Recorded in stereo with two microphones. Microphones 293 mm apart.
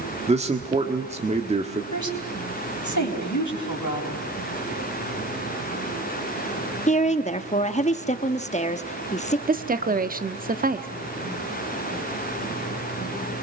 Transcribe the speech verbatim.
This importance made their figures. This ain't beautiful, brother. Hearing, therefore, a heavy step on the stairs, he seeked this declaration sufficed.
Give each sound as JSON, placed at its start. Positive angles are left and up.
{"t": 0.3, "sound": "a man speaking", "side_deg": -20, "distance_m": 1.4}
{"t": 1.9, "sound": "a woman speaking", "side_deg": 70, "distance_m": 4.0}
{"t": 6.9, "sound": "a woman speaking", "side_deg": 25, "distance_m": 1.0}
{"t": 9.5, "sound": "a woman speaking", "side_deg": -30, "distance_m": 1.1}